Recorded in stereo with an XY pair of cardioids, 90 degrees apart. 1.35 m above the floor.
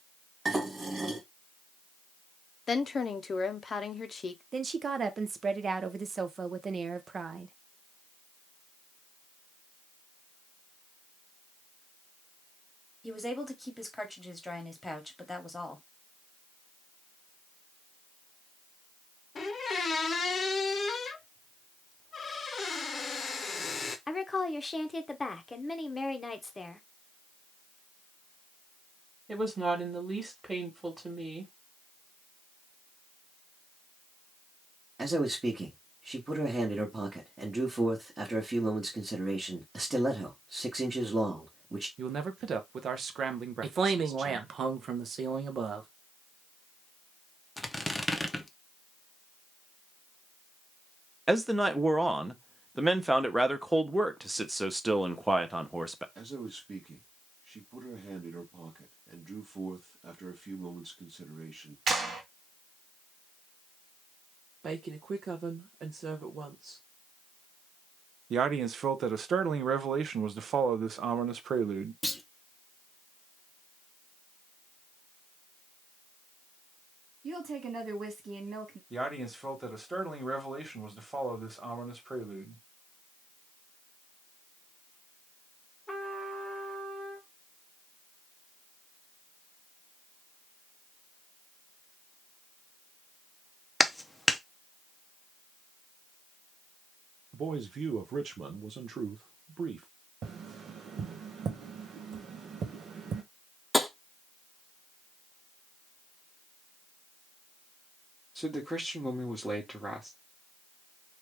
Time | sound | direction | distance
0.5 | dishes clattering | 40° right | 1.4 m
2.7 | a woman speaking | 45° left | 0.6 m
4.5 | a woman speaking | 45° right | 0.6 m
13.0 | a woman speaking | 5° left | 1.3 m
19.4 | a squeak | 40° left | 0.7 m
24.1 | a woman speaking | 25° left | 0.8 m
29.3 | a woman speaking | 15° right | 1.4 m
35.0 | a man speaking | 30° right | 1.1 m
42.0 | a man speaking | 60° right | 0.7 m
43.6 | a man speaking | 60° right | 0.7 m
47.6 | a squeak | 10° left | 0.7 m
51.3 | a man speaking | 10° right | 0.6 m
56.1 | a man speaking | 45° right | 1.0 m
61.9 | a clap | 65° right | 1.3 m
64.6 | a woman speaking | 60° right | 0.7 m
68.3 | a man speaking | 65° right | 0.6 m
72.0 | a clunk | straight ahead | 0.7 m
77.2 | a woman speaking | 65° right | 1.7 m
78.9 | a man speaking | 20° right | 1.4 m
85.9 | a trumpet | 10° left | 0.8 m
93.8 | a clap | 10° left | 0.6 m
97.3 | a man speaking | 60° right | 0.6 m
100.2 | tapping | 70° right | 0.8 m
103.7 | tapping | 5° left | 0.9 m
108.3 | a man speaking | 5° right | 1.0 m